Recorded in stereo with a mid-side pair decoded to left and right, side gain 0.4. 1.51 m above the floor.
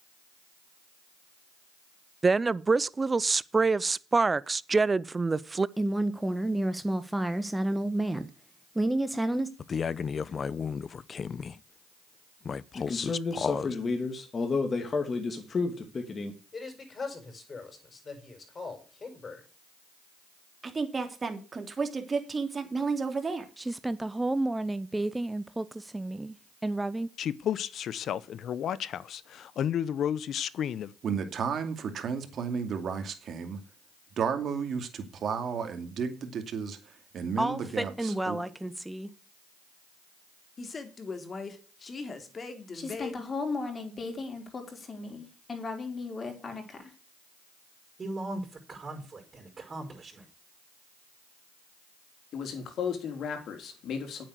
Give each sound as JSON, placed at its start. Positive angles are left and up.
{"t": 2.2, "sound": "a woman speaking", "azimuth_deg": -30, "distance_m": 0.6}
{"t": 5.8, "sound": "a woman speaking", "azimuth_deg": -10, "distance_m": 1.3}
{"t": 9.6, "sound": "a man speaking", "azimuth_deg": 45, "distance_m": 0.6}
{"t": 12.8, "sound": "a man speaking", "azimuth_deg": 40, "distance_m": 2.5}
{"t": 16.5, "sound": "a man speaking", "azimuth_deg": 40, "distance_m": 5.5}
{"t": 20.6, "sound": "a woman speaking", "azimuth_deg": -35, "distance_m": 3.0}
{"t": 23.6, "sound": "a woman speaking", "azimuth_deg": -15, "distance_m": 0.6}
{"t": 27.2, "sound": "a man speaking", "azimuth_deg": 65, "distance_m": 0.8}
{"t": 31.0, "sound": "a man speaking", "azimuth_deg": -60, "distance_m": 2.5}
{"t": 37.4, "sound": "a woman speaking", "azimuth_deg": -10, "distance_m": 1.5}
{"t": 40.6, "sound": "a woman speaking", "azimuth_deg": 40, "distance_m": 3.0}
{"t": 42.7, "sound": "a woman speaking", "azimuth_deg": 40, "distance_m": 5.0}
{"t": 48.0, "sound": "a man speaking", "azimuth_deg": -40, "distance_m": 5.0}
{"t": 52.3, "sound": "a man speaking", "azimuth_deg": 70, "distance_m": 3.5}